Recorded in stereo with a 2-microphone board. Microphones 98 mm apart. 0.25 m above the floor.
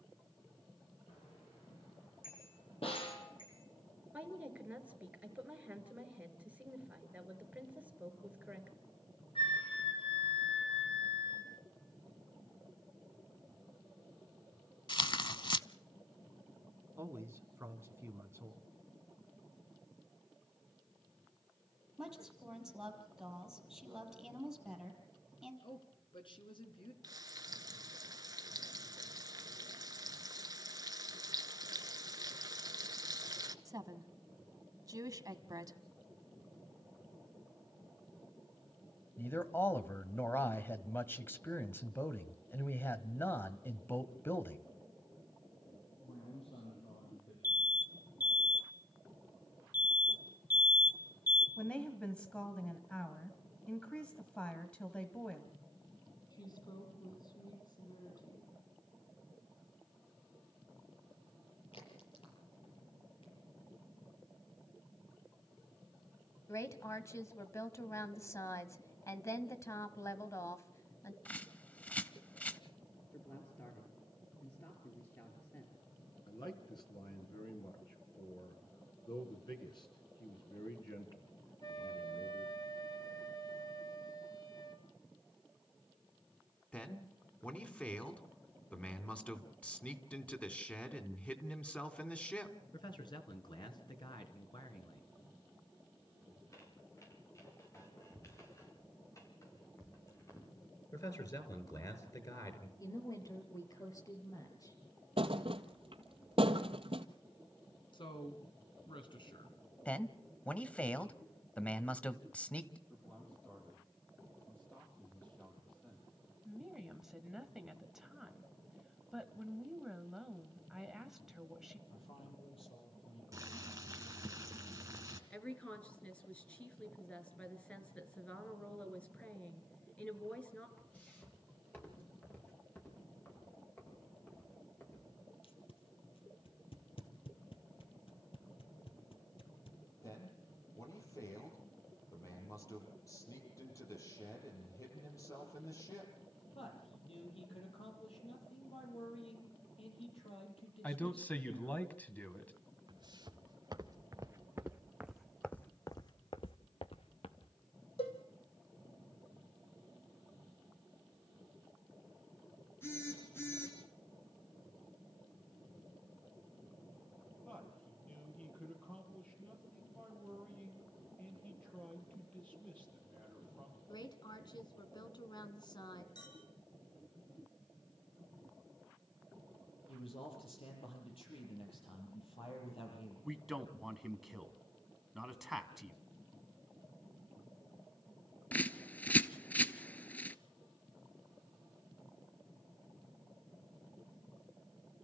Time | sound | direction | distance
1.1 | a bicycle bell | 70° left (ahead or behind) | 10 m
2.8 | a snare drum | 80° left | 9.5 m
4.1 | a woman speaking | 15° right (ahead or behind) | 5 m
9.3 | a flute | 65° left (ahead or behind) | 3.5 m
14.9 | tearing paper | 55° left (ahead or behind) | 0.5 m
17.0 | a man speaking | 25° right (ahead or behind) | 2.5 m
22.0 | a woman speaking | 5° right (ahead or behind) | 6 m
25.6 | a woman speaking | 65° left (ahead or behind) | 3.5 m
27.0 | frying | 45° right (ahead or behind) | 1.0 m
33.6 | a woman speaking | 40° right (ahead or behind) | 1.5 m
39.2 | a man speaking | 25° left (ahead or behind) | 1.2 m
46.0 | a man speaking | 80° left | 9 m
47.4 | an alarm | 50° left (ahead or behind) | 3 m
51.6 | a woman speaking | 10° left (ahead or behind) | 1.7 m
56.3 | a woman speaking | 45° left (ahead or behind) | 8.5 m
61.7 | a crack | 70° left (ahead or behind) | 6.5 m
66.5 | a woman speaking | 30° left (ahead or behind) | 1.4 m
71.2 | a bird | 15° left (ahead or behind) | 0.7 m
73.1 | a man speaking | 35° left (ahead or behind) | 4 m
76.3 | a man speaking | 50° left (ahead or behind) | 3.5 m
81.6 | a flute | 45° left (ahead or behind) | 2.5 m
86.7 | a man speaking | 15° left (ahead or behind) | 2.5 m
92.7 | a man speaking | 50° left (ahead or behind) | 3 m
96.3 | a squeak | 30° left (ahead or behind) | 6.5 m
100.9 | a man speaking | 40° left (ahead or behind) | 4.5 m
102.8 | a woman speaking | 40° left (ahead or behind) | 5.5 m
105.2 | a thud | 75° right (ahead or behind) | 1.6 m
107.9 | a man speaking | 55° left (ahead or behind) | 3 m
109.8 | a man speaking | 15° left (ahead or behind) | 1.1 m
112.9 | a man speaking | 15° left (ahead or behind) | 8.5 m
116.5 | a woman speaking | 5° right (ahead or behind) | 1.5 m
121.9 | a man speaking | 75° left (ahead or behind) | 8.5 m
123.3 | boiling | 35° right (ahead or behind) | 2.5 m
125.3 | a woman speaking | 15° left (ahead or behind) | 3.5 m
130.8 | footsteps | 15° left (ahead or behind) | 7.5 m
135.4 | tape being pulled | 70° left (ahead or behind) | 2.5 m
140.0 | a man speaking | 35° left (ahead or behind) | 8.5 m
146.5 | a man speaking | 80° left | 9 m
150.8 | a man speaking | 20° left (ahead or behind) | 2.0 m
152.9 | footsteps | 50° right (ahead or behind) | 2.5 m
158.0 | a cowbell | 75° left (ahead or behind) | 3.5 m
162.8 | a phone buzzing | 25° left (ahead or behind) | 8.5 m
167.4 | a man speaking | 15° left (ahead or behind) | 6.5 m
173.9 | a woman speaking | 50° left (ahead or behind) | 2.5 m
176.2 | a clink | 50° left (ahead or behind) | 5.5 m
179.9 | a man speaking | 75° left (ahead or behind) | 7.5 m
183.2 | a man speaking | 5° right (ahead or behind) | 2.5 m
188.5 | a bird | 15° left (ahead or behind) | 0.6 m